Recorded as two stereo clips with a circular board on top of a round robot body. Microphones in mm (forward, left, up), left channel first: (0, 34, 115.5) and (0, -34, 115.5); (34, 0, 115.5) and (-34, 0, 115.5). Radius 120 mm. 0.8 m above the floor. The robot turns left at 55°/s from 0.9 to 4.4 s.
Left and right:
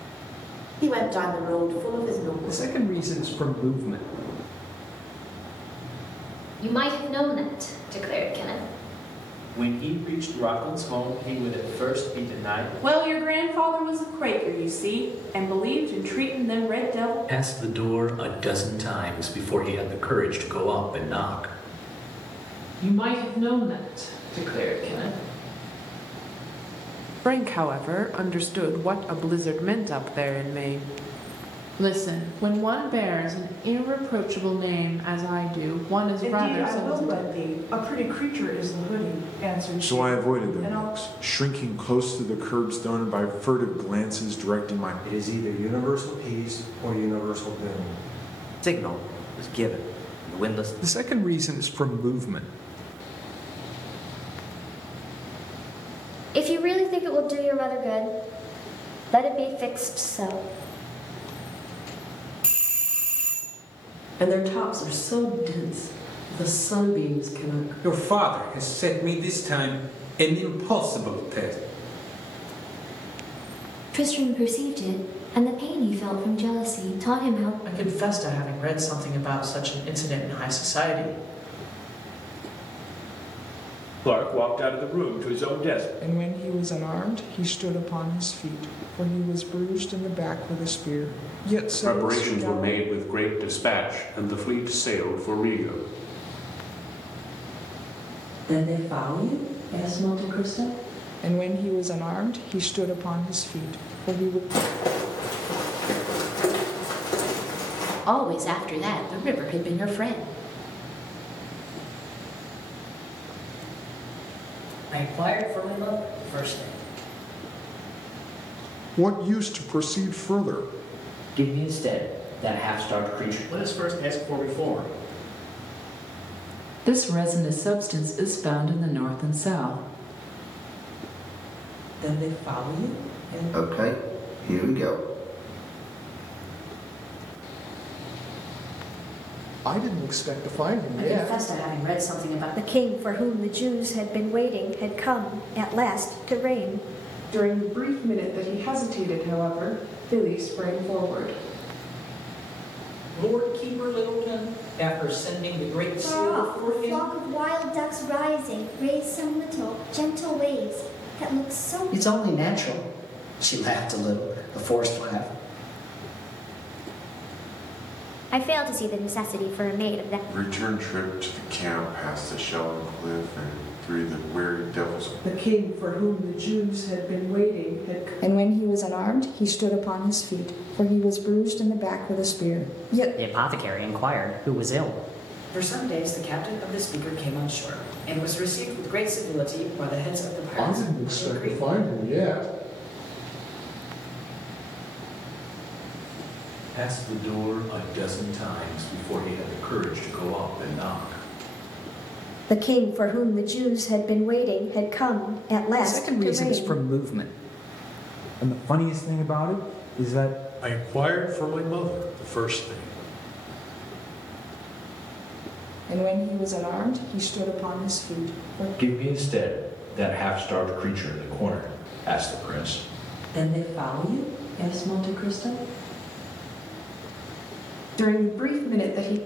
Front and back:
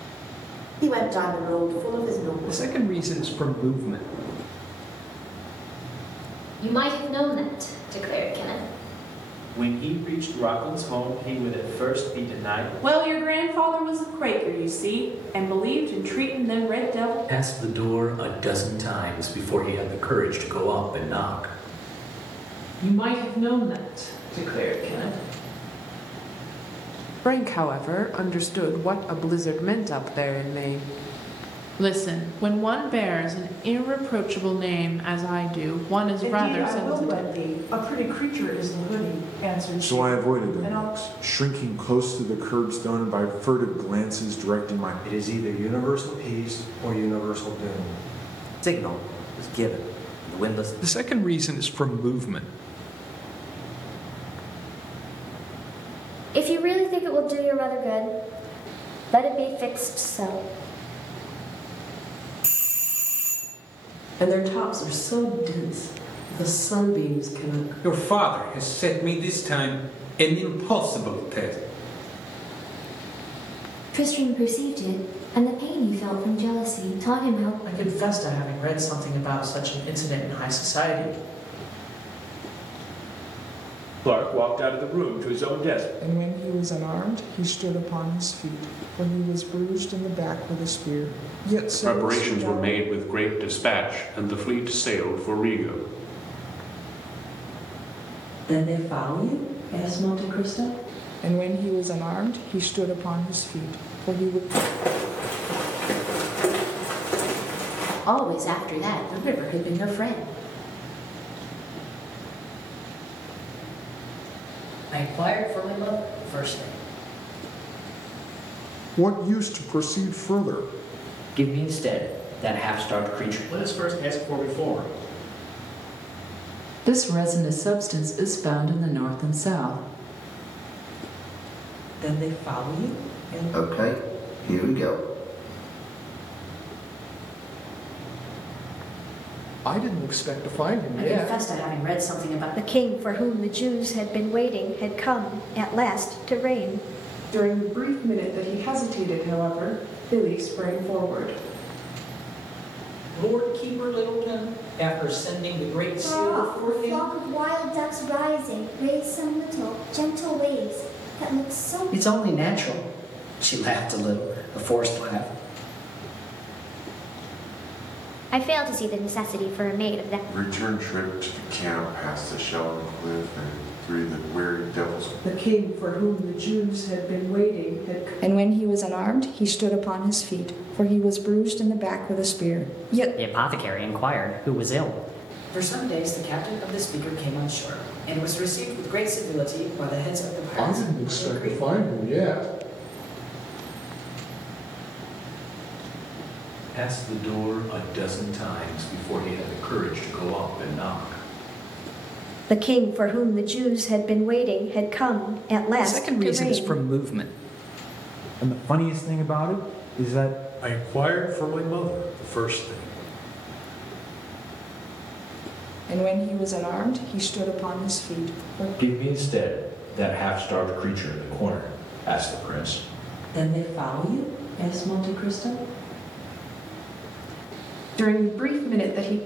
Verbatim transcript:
He went down the road full of his nose. The second reason is for movement. You might have known that, declared Kenneth. When he reached Rockland's home, he would at first be denied. Well, your grandfather was a Quaker, you see, and believed in treating them red devils. Passed the door a dozen times before he had the courage to go up and knock. You might have known that, declared Kenneth. Frank, however, understood what a blizzard meant up there in Maine. Listen, when one bears an irreproachable name, as I do, one is Indeed, rather sensitive. I will let thee. A pretty creature is the hoodie, answered So she. I avoided the knocks, shrinking close to the curbstone by furtive glances directing my... It is either universal peace or universal doom. Signal was given. The windlass... The second reason is for movement. If you really think it will do your mother good, let it be fixed so. And their tops are so dense, the sunbeams cannot... Your father has set me this time an impossible test. Tristram perceived it, and the pain he felt from jealousy taught him how... I confess to having read something about such an incident in high society. Clark walked out of the room to his own desk. And when he was unarmed, he stood upon his feet, for he was bruised in the back with a spear. Yet so preparations were made with great dispatch, and the fleet sailed for Riga. Then they follow you? asked Monte Cristo. And when he was unarmed, he stood upon his feet, for he would... Always after that, the river had been her friend. I inquired for my mother the first thing. What use to proceed further? Give me instead that half-starved creature. Let us first ask for reform. This resinous substance is found in the north and south. Then they follow you? And okay, here we go. I didn't expect to find him yet. I confess that having read something about the king for whom the Jews had been waiting had come, at last, to reign. During the brief minute that he hesitated, however, Billy sprang forward. Lord Keeper Littleton, after sending the great seal for him... A flock of wild ducks rising, raise some little, gentle waves that look so... It's only natural. She laughed a little, a forced laugh. I fail to see the necessity for a maid of that. Return trip to the camp past the Shelling Cliff and through the weary devils. The king for whom the Jews had been waiting had come. And when he was unarmed, he stood upon his feet, for he was bruised in the back with a spear. Yet the apothecary inquired who was ill. For some days the captain of the Speaker came on shore, and was received with great civility by the heads of the pirates. I didn't expect to find him yet. Passed the door a dozen times before he had the courage to go up and knock. The king for whom the Jews had been waiting had come, at last, to reign. The second reason is for movement. And the funniest thing about it is that I inquired for my mother, the first thing. And when he was unarmed, he stood upon his feet. Give me instead that half-starved creature in the corner, asked the prince. Then they follow you? asked Monte Cristo. During the brief minute that he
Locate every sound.
0.8 s a woman speaking: 150° right, 2 m; by 2.4 s 130° left, 2 m
2.5 s a man speaking: 115° left, 0.8 m; by 4.0 s 30° left, 0.8 m
6.6 s a woman speaking: 15° left, 2.5 m
9.5 s a man speaking: 125° right, 2 m
12.8 s a woman speaking: 140° right, 1.5 m
17.3 s a man speaking: 165° right, 1.7 m
22.8 s a woman speaking: 15° right, 3 m
27.2 s a woman speaking: 35° right, 0.6 m
31.8 s a woman speaking: 90° right, 0.6 m
36.2 s a woman speaking: 25° right, 3 m
39.8 s a man speaking: 175° left, 0.6 m
45.0 s a man speaking: 75° right, 2 m
48.6 s a man speaking: 20° left, 0.9 m
50.8 s a man speaking: 80° right, 0.5 m
56.4 s a woman speaking: 160° right, 1.0 m
62.4 s a doorbell: 160° left, 1.1 m
64.2 s a woman speaking: 35° left, 1.6 m
67.8 s a man speaking: 55° right, 1.0 m
73.9 s a woman speaking: straight ahead, 1.1 m
77.7 s a woman speaking: 5° right, 2 m
84.0 s a man speaking: 150° left, 0.8 m
86.0 s a woman speaking: 165° left, 0.7 m
91.7 s a man speaking: 70° left, 1.2 m
98.5 s a woman speaking: 55° right, 1.8 m
101.2 s a woman speaking: 160° right, 0.6 m
104.5 s a rattle: 60° left, 1.0 m
108.1 s a woman speaking: straight ahead, 1.1 m
114.9 s a man speaking: 45° right, 3 m
119.0 s a woman speaking: 5° left, 0.5 m
121.4 s a man speaking: 90° right, 1.7 m
123.5 s a man speaking: 50° right, 3 m
126.9 s a woman speaking: 150° right, 0.8 m
132.0 s a woman speaking: 75° right, 1.4 m
133.5 s a man speaking: 40° right, 1.0 m
139.7 s a man speaking: 60° right, 0.9 m
141.0 s a woman speaking: 65° right, 2.5 m
142.6 s a woman speaking: 60° right, 0.9 m
147.3 s a woman speaking: 140° right, 1.8 m
153.2 s a man speaking: 25° left, 2.5 m
156.0 s a woman speaking: 175° right, 1.3 m
161.9 s a man speaking: 55° left, 1.3 m
168.3 s a woman speaking: 60° left, 0.7 m
170.3 s a man speaking: 5° right, 2.5 m
175.2 s a woman speaking: 50° right, 3 m
178.2 s a woman speaking: 85° left, 0.7 m
183.2 s a man speaking: 55° right, 0.6 m
185.5 s a man speaking: 20° left, 2.0 m
190.6 s a man speaking: 75° right, 3 m
196.7 s a man speaking: 75° right, 2 m
202.5 s a woman speaking: 105° left, 0.8 m
205.8 s a man speaking: 85° left, 0.6 m
208.4 s a man speaking: 65° left, 0.5 m
210.6 s a man speaking: 15° left, 1.1 m
215.9 s a woman speaking: 90° right, 1.2 m
218.8 s a man speaking: 15° right, 2.5 m
223.3 s a woman speaking: 10° right, 3 m
228.0 s a woman speaking: 70° left, 1.5 m